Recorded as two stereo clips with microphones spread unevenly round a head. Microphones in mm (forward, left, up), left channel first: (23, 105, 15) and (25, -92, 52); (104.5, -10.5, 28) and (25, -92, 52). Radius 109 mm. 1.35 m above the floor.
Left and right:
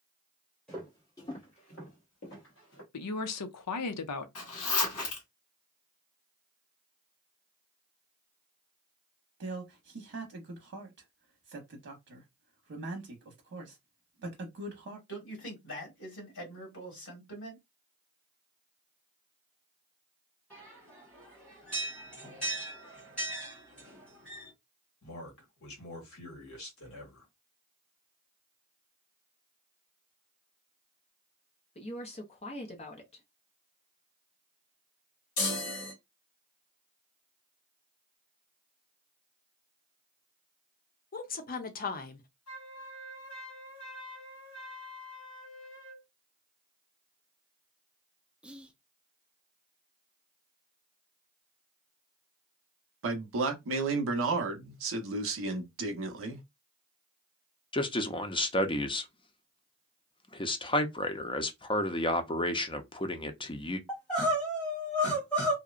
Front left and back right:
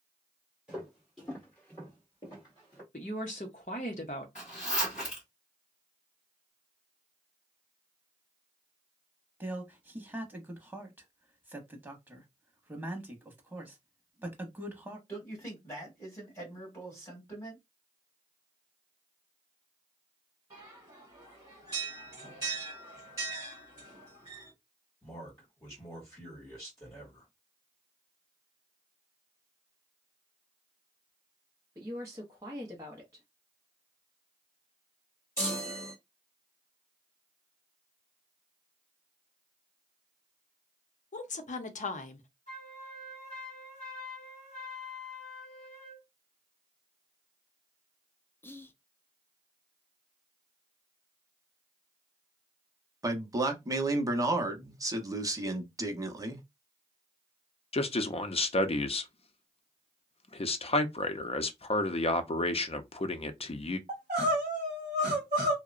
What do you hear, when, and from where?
0.7 s footsteps: 155° right, 1.4 m; by 2.8 s 110° left, 1.8 m
2.9 s a woman speaking: 95° left, 0.5 m
4.3 s a zipper: 110° left, 1.9 m
9.4 s a man speaking: 60° right, 0.8 m
15.1 s a man speaking: 120° left, 1.6 m
20.5 s a bell: 175° right, 1.4 m
25.0 s a man speaking: 115° left, 1.4 m
31.8 s a woman speaking: 150° left, 0.6 m
35.4 s a chime: 125° left, 1.3 m
41.1 s a woman speaking: 45° left, 0.6 m
42.5 s a flute: 105° left, 1.8 m
48.4 s whispering: 10° left, 0.5 m
53.0 s a man speaking: 70° right, 0.8 m
57.7 s a man speaking: 30° left, 0.5 m
63.9 s crying: 175° left, 1.0 m